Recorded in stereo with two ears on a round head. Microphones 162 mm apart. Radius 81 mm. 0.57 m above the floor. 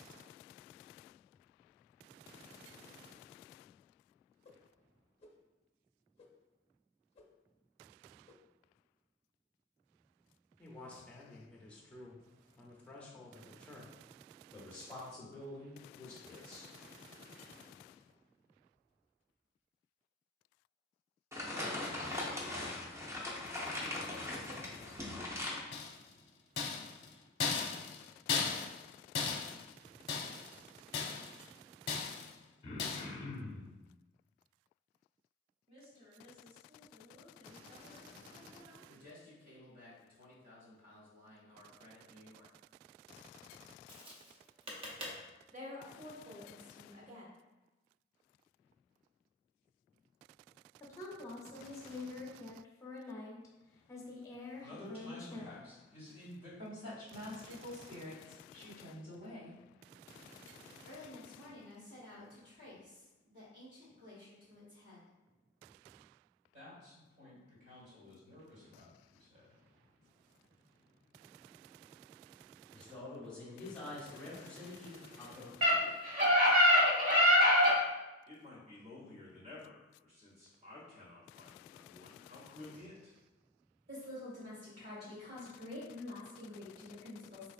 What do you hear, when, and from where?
4.5 s a whoosh: 35° left (ahead or behind), 0.6 m
10.6 s a man speaking: 5° left (ahead or behind), 0.6 m
14.5 s a man speaking: 15° left (ahead or behind), 1.6 m
21.3 s crumpling: 15° right (ahead or behind), 0.6 m
25.7 s a rattle: 60° left (ahead or behind), 0.6 m
32.6 s throat clearing: 30° left (ahead or behind), 0.8 m
35.7 s a woman speaking: 30° right (ahead or behind), 1.9 m
38.9 s a man speaking: 50° right (ahead or behind), 1.4 m
43.9 s tapping: 30° right (ahead or behind), 0.6 m
45.5 s a woman speaking: 45° right (ahead or behind), 0.9 m
50.8 s a woman speaking: 20° left (ahead or behind), 0.7 m
54.6 s a man speaking: 30° right (ahead or behind), 1.9 m
56.6 s a woman speaking: 50° right (ahead or behind), 1.8 m
60.9 s a woman speaking: 50° right (ahead or behind), 1.9 m
66.5 s a man speaking: 40° right (ahead or behind), 1.9 m
72.7 s a man speaking: 5° left (ahead or behind), 1.6 m
75.6 s a scream: 45° right (ahead or behind), 1.4 m
78.3 s a man speaking: 40° right (ahead or behind), 1.5 m
83.9 s a woman speaking: 60° right (ahead or behind), 1.7 m